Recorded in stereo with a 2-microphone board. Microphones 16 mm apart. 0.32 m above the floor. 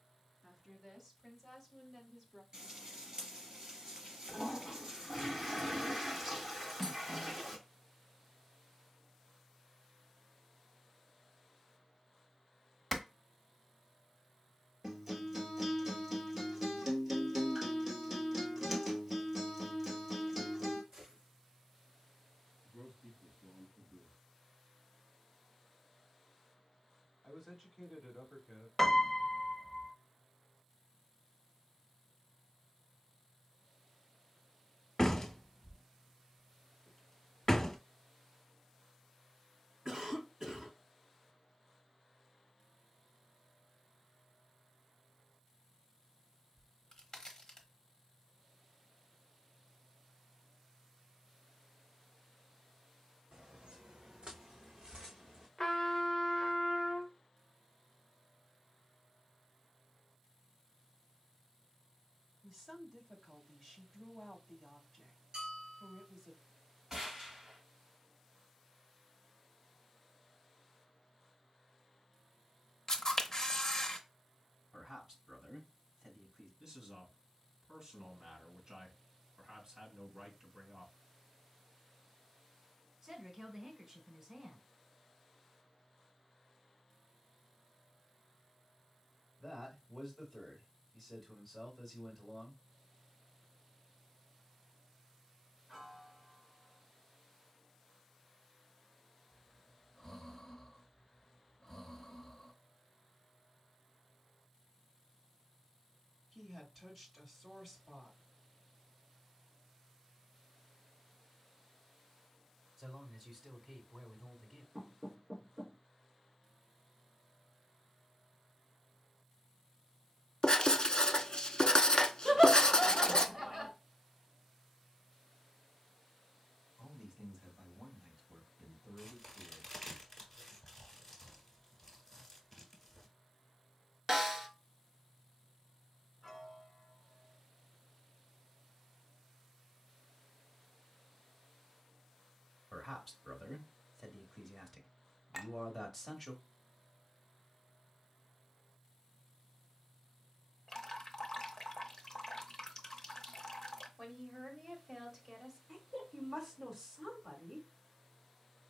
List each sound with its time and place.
0.4 s a woman speaking: 10° right (ahead or behind), 2.5 m
2.5 s frying: 50° right (ahead or behind), 2.5 m
4.3 s a toilet flushing: 20° right (ahead or behind), 1.7 m
6.8 s cutlery clinking: centre (ahead or behind), 1.6 m
12.9 s a clap: 5° left (ahead or behind), 1.0 m
14.8 s a guitar: 15° right (ahead or behind), 1.2 m
20.9 s a gunshot: 35° right (ahead or behind), 1.8 m
22.6 s a man speaking: 50° right (ahead or behind), 2.5 m
27.2 s a man speaking: 25° right (ahead or behind), 1.6 m
28.8 s a piano: 15° left (ahead or behind), 0.5 m
35.0 s a door slam: 35° left (ahead or behind), 0.8 m
39.9 s a cough: 40° right (ahead or behind), 3 m
46.6 s a crack: 30° left (ahead or behind), 1.0 m
53.3 s footsteps: 65° right (ahead or behind), 0.8 m; by 55.5 s 40° right (ahead or behind), 1.3 m
55.6 s a trumpet: 25° left (ahead or behind), 0.9 m
62.4 s a woman speaking: 5° right (ahead or behind), 1.4 m
65.3 s a bell: 50° right (ahead or behind), 2.5 m
66.9 s a gunshot: 25° right (ahead or behind), 3 m
72.9 s a camera shutter: 30° left (ahead or behind), 0.6 m
74.7 s a man speaking: 35° right (ahead or behind), 2.5 m
76.6 s a man speaking: 45° right (ahead or behind), 2 m
83.0 s a woman speaking: 25° right (ahead or behind), 1.2 m
89.4 s a man speaking: 10° left (ahead or behind), 1.2 m
95.7 s a piano: 10° right (ahead or behind), 2.5 m
99.3 s breathing: 20° left (ahead or behind), 0.7 m
106.3 s a woman speaking: 10° right (ahead or behind), 1.6 m
112.8 s a man speaking: 25° right (ahead or behind), 1.3 m
114.7 s knocking: 20° right (ahead or behind), 3.5 m
120.4 s writing: 55° left (ahead or behind), 0.5 m
122.2 s laughter: 35° right (ahead or behind), 1.4 m
126.8 s a man speaking: 35° right (ahead or behind), 2.5 m
129.0 s a crack: 10° left (ahead or behind), 1.4 m
134.1 s a snare drum: 20° right (ahead or behind), 0.8 m
136.2 s a piano: centre (ahead or behind), 1.4 m
142.7 s a man speaking: 5° left (ahead or behind), 1.1 m
145.3 s a clink: 25° right (ahead or behind), 0.6 m
150.7 s dripping: 30° left (ahead or behind), 0.7 m
154.0 s a woman speaking: 30° right (ahead or behind), 1.2 m
155.7 s a woman speaking: 10° right (ahead or behind), 1.6 m